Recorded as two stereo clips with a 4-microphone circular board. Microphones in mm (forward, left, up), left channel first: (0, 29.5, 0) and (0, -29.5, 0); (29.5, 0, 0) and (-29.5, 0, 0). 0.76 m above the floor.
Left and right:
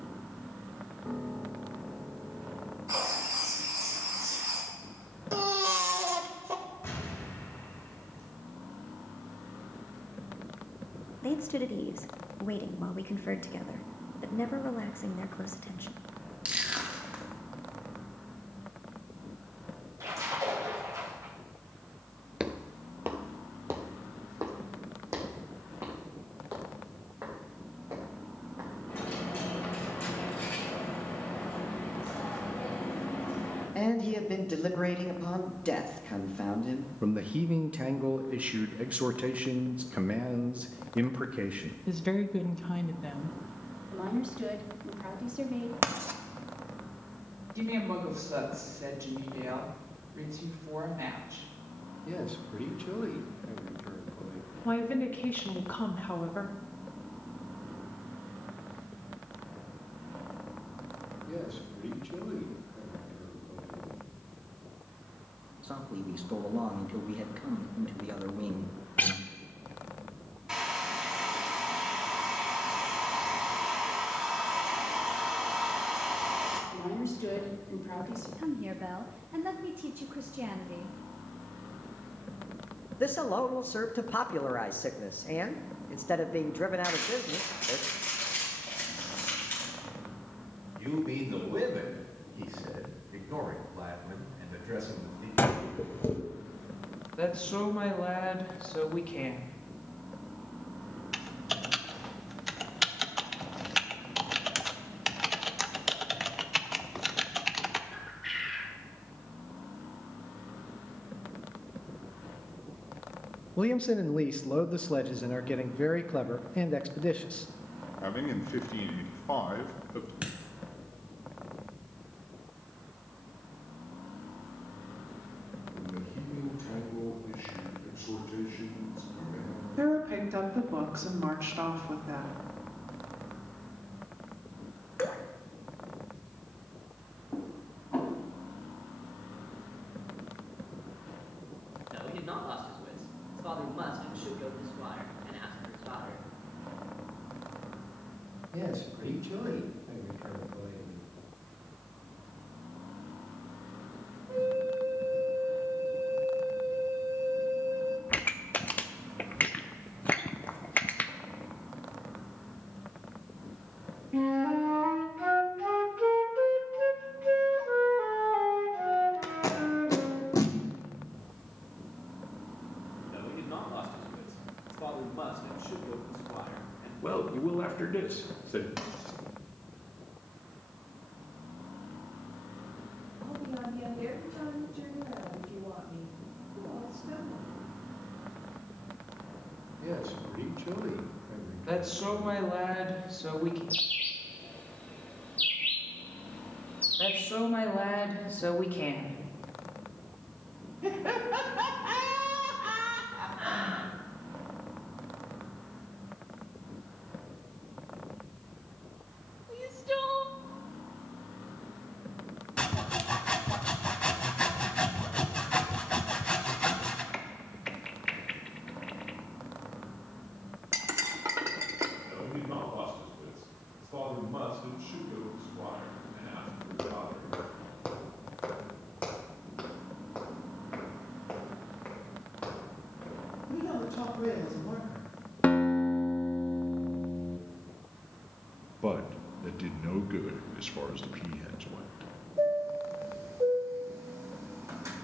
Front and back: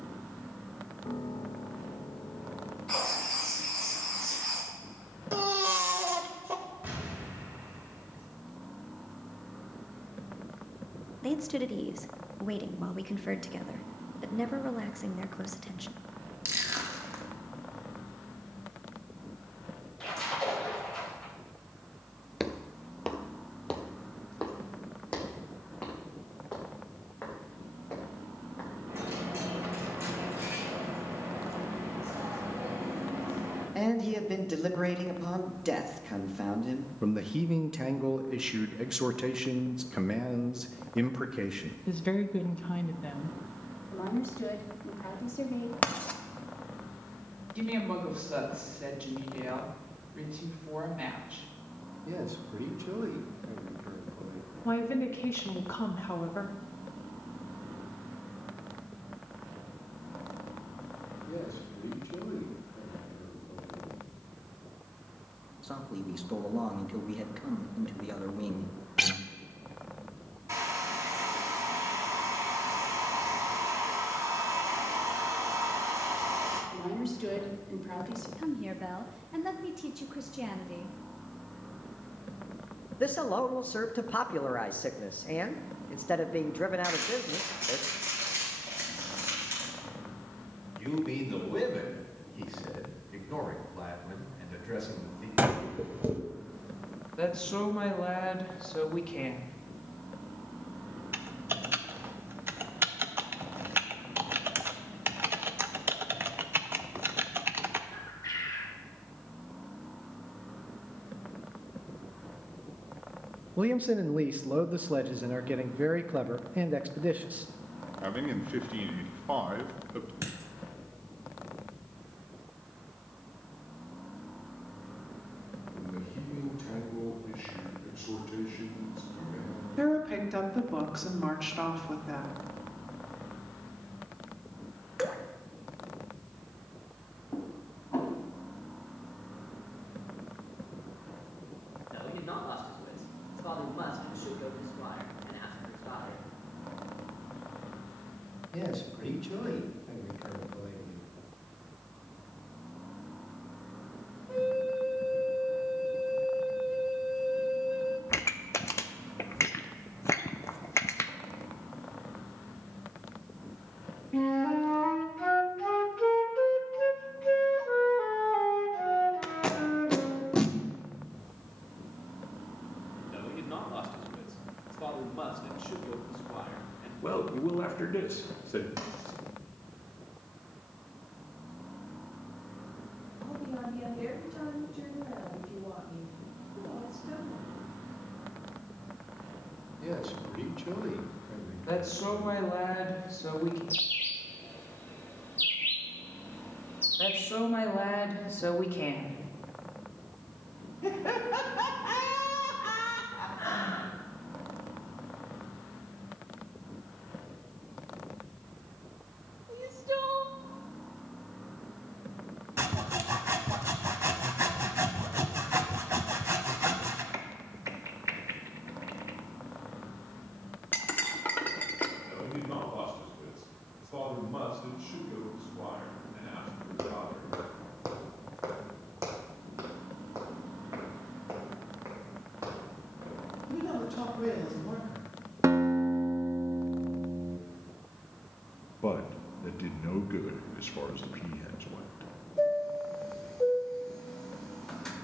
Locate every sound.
1.1 s a piano: 5° right, 0.7 m
2.9 s writing: 75° right, 3.5 m
5.3 s a baby crying: 130° right, 0.9 m
6.8 s an explosion: 125° left, 3 m
11.2 s a woman speaking: 90° left, 0.6 m
16.4 s crushing: 150° right, 1.4 m
20.0 s a splash: 75° right, 4.5 m
22.4 s footsteps: 80° right, 0.7 m; by 28.8 s 65° right, 5 m
28.9 s a dropped coin: 140° left, 3.5 m
33.8 s a man speaking: 110° left, 1.0 m
37.0 s a man speaking: 115° right, 0.5 m
41.9 s a woman speaking: 30° left, 0.6 m
43.9 s a woman speaking: 25° right, 1.5 m
45.8 s writing: 60° right, 0.7 m
47.5 s a woman speaking: 110° right, 5.5 m
52.0 s a man speaking: 160° left, 1.2 m
54.6 s a woman speaking: 40° left, 1.1 m
61.3 s a man speaking: straight ahead, 2.5 m
65.6 s a man speaking: 115° right, 0.9 m
69.0 s a guitar: 100° left, 0.6 m
70.5 s a hair dryer: 170° right, 1.6 m
76.7 s a woman speaking: 85° left, 2.5 m
78.4 s a woman speaking: 105° right, 0.7 m
83.0 s a man speaking: 55° left, 0.6 m
86.8 s crumpling: 140° left, 4.5 m
90.8 s a man speaking: 85° right, 4.5 m
95.4 s breathing: 130° left, 0.7 m
97.2 s a woman speaking: 55° left, 1.0 m
101.1 s typing on a keyboard: 175° right, 0.5 m
107.9 s a bird: straight ahead, 1.2 m
113.6 s a man speaking: 140° left, 0.5 m
118.0 s a man speaking: 120° left, 0.9 m
120.2 s a dropped coin: 155° right, 1.3 m
125.8 s a man speaking: 85° left, 3 m
129.8 s a woman speaking: 95° right, 1.4 m
135.0 s dripping: 100° left, 1.2 m
137.3 s dishes clattering: 35° left, 3 m
141.9 s a man speaking: 25° right, 2.5 m
148.5 s a man speaking: 85° right, 3.5 m
154.3 s a flute: 100° right, 0.8 m
158.1 s a pop: 35° left, 0.5 m
164.1 s a flute: 55° right, 1.0 m
169.2 s tape being pulled: 75° left, 0.9 m
173.1 s a man speaking: 75° left, 2 m
177.0 s a man speaking: 40° left, 1.1 m
178.8 s writing: 170° right, 2 m
183.2 s a woman speaking: 105° right, 1.9 m
189.8 s a man speaking: 95° right, 2 m
191.7 s a woman speaking: 5° right, 1.5 m
193.7 s a bird: 40° left, 1.4 m
197.0 s a woman speaking: 40° left, 1.4 m
200.8 s laughter: 35° right, 2 m
203.4 s breathing: 25° right, 1.1 m
209.5 s crying: straight behind, 0.6 m
212.6 s sawing: 160° left, 0.9 m
217.1 s a crack: 170° left, 0.7 m
220.7 s cutlery clinking: 55° right, 0.9 m
222.1 s a man speaking: 110° right, 4 m
226.8 s footsteps: 160° left, 1.3 m; by 233.2 s 150° left, 5 m
233.5 s a man speaking: 90° left, 2.5 m
235.4 s a guitar: 155° left, 0.5 m
238.8 s a man speaking: 15° right, 0.8 m
242.4 s a chime: 80° right, 2 m